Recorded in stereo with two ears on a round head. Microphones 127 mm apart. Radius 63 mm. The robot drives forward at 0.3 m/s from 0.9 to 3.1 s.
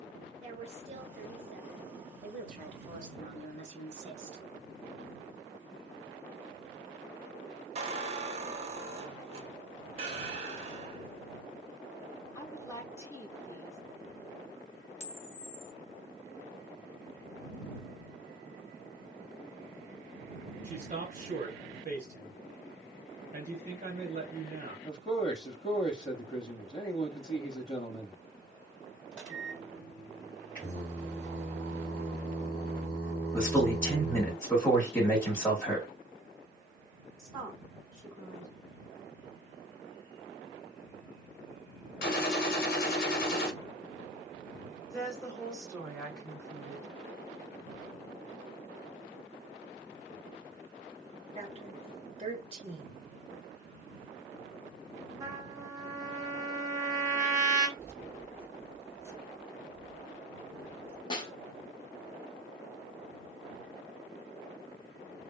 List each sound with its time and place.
0.4 s a woman speaking: 45° right (ahead or behind), 0.7 m; by 2.1 s 75° right (ahead or behind), 0.5 m
2.2 s a woman speaking: 60° right (ahead or behind), 1.3 m; by 4.5 s 50° right (ahead or behind), 1.4 m
7.8 s a squeak: 50° right (ahead or behind), 0.8 m
12.3 s a woman speaking: 20° left (ahead or behind), 0.7 m
15.0 s a camera shutter: 45° left (ahead or behind), 0.7 m
20.6 s a man speaking: 55° right (ahead or behind), 0.9 m
24.9 s a man speaking: 30° left (ahead or behind), 0.5 m
29.1 s a microwave: 5° right (ahead or behind), 1.8 m
30.6 s singing: 20° right (ahead or behind), 2 m
33.3 s a man speaking: 20° left (ahead or behind), 1.5 m
37.2 s a woman speaking: 10° right (ahead or behind), 2 m
42.0 s a gunshot: 75° left (ahead or behind), 0.7 m
44.9 s a woman speaking: 20° right (ahead or behind), 2.5 m
51.4 s a woman speaking: 45° right (ahead or behind), 1.0 m
55.2 s a trumpet: 25° right (ahead or behind), 1.5 m
57.8 s keys jangling: 20° left (ahead or behind), 1.2 m
61.1 s a snare drum: 35° left (ahead or behind), 0.6 m